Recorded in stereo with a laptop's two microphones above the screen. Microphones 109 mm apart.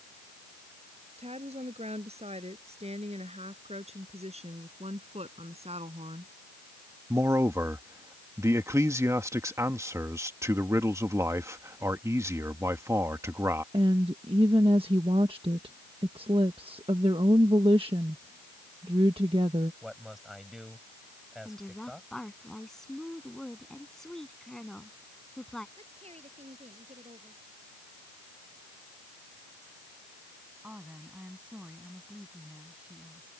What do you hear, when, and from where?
1.2 s a woman speaking: 80° right; by 6.3 s 75° right (ahead or behind)
7.1 s a man speaking: 25° right (ahead or behind)
13.7 s a woman speaking: 55° right (ahead or behind)
19.8 s a man speaking: 5° right (ahead or behind)
21.4 s a woman speaking: 5° left (ahead or behind)
25.8 s a woman speaking: 85° right
30.6 s a woman speaking: 15° right (ahead or behind)